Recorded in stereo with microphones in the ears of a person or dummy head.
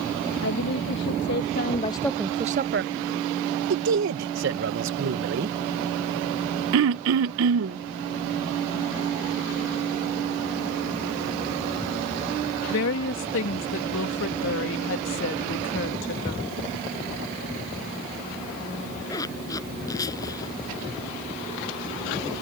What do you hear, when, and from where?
0.4 s a woman speaking: 65° left (ahead or behind); by 2.9 s 55° right (ahead or behind)
3.7 s a man speaking: 60° right (ahead or behind)
6.7 s throat clearing: 70° right (ahead or behind)
12.7 s a woman speaking: 65° left (ahead or behind)
19.1 s a zipper: 20° left (ahead or behind)